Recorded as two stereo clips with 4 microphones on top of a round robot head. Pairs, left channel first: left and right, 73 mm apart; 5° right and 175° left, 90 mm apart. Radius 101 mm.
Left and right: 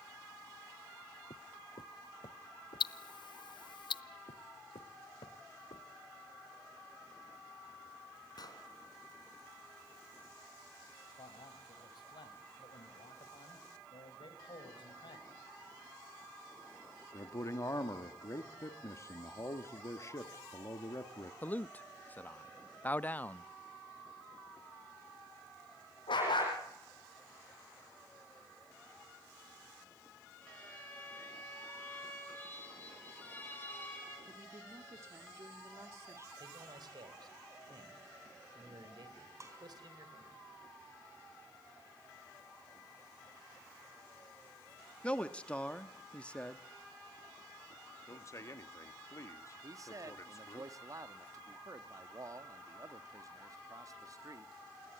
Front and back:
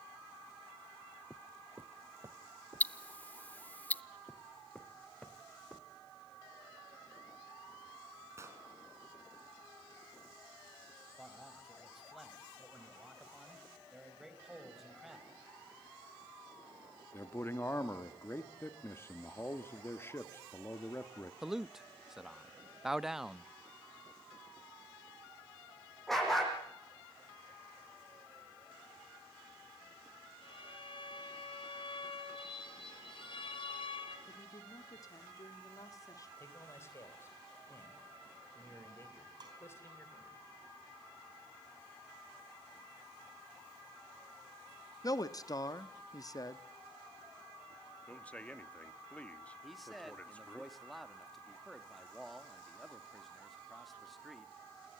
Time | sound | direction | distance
1.3 | footsteps | 90° left | 0.9 m
2.8 | ticking | 70° left | 0.6 m
4.3 | footsteps | 85° left | 3 m
8.4 | an explosion | 115° left | 4 m
11.2 | a man speaking | 90° left | 4 m
17.1 | a man speaking | 55° left | 1.5 m
21.4 | a man speaking | 100° left | 0.5 m
26.1 | a dog barking | 85° left | 10 m
30.4 | a violin | 20° left | 4.5 m
34.3 | a woman speaking | 45° right | 1.9 m
36.4 | a man speaking | 65° right | 3.5 m
39.4 | dishes clattering | 140° right | 4.5 m
45.0 | a man speaking | 20° left | 1.2 m
48.1 | a man speaking | 65° left | 1.7 m
49.6 | a man speaking | 95° right | 1.4 m